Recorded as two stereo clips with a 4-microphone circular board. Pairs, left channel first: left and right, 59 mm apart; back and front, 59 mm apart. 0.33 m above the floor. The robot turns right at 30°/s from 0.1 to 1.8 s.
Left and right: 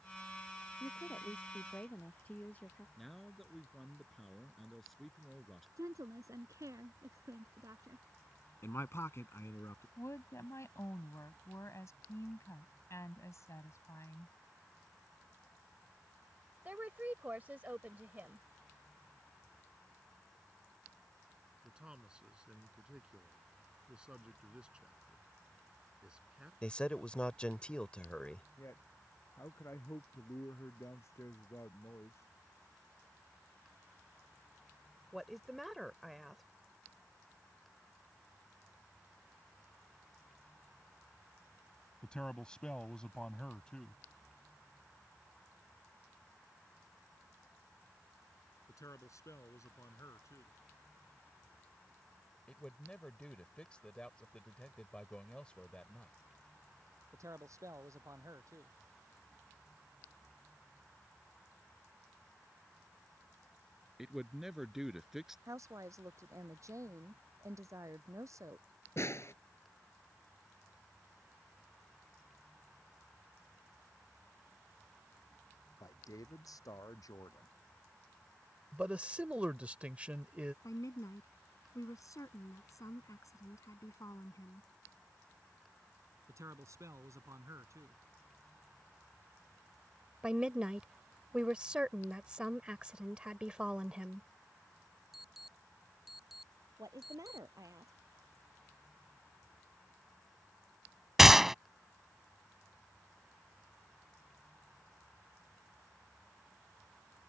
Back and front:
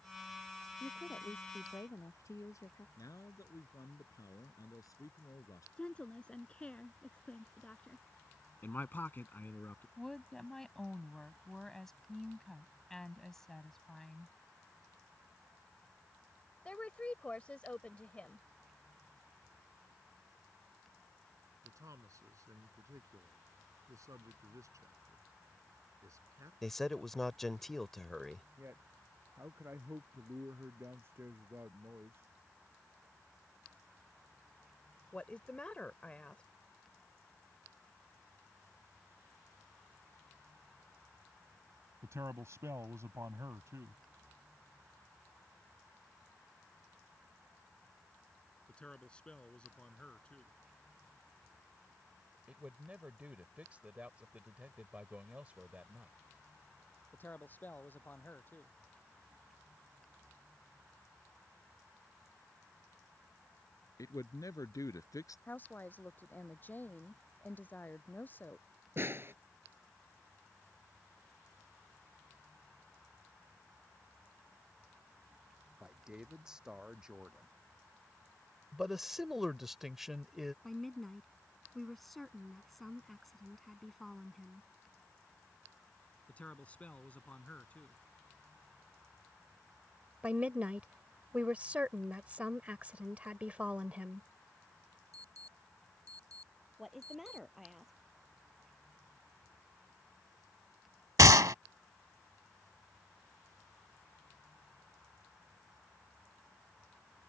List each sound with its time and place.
0.8 s a woman speaking: 120° left; by 2.9 s 150° left
3.0 s a man speaking: 175° left
5.8 s a woman speaking: 110° right
8.6 s a man speaking: 125° left
10.0 s a woman speaking: 100° left
16.6 s a woman speaking: 130° right
21.6 s a man speaking: 20° right
26.6 s a man speaking: 105° left
28.6 s a man speaking: 50° left
35.1 s a woman speaking: 175° left
42.0 s a man speaking: 15° left
48.7 s a man speaking: 110° left
52.5 s a man speaking: 35° left
57.1 s a man speaking: 120° right
64.0 s a man speaking: 175° right
65.5 s a woman speaking: 120° right
69.0 s a snare drum: 50° left
75.8 s a man speaking: 80° left
78.7 s a man speaking: 75° right
80.6 s a woman speaking: 90° left
86.3 s a man speaking: 115° right
90.2 s a woman speaking: 35° right
95.1 s an alarm: 5° right
96.8 s a woman speaking: 85° right
101.2 s a gunshot: 10° right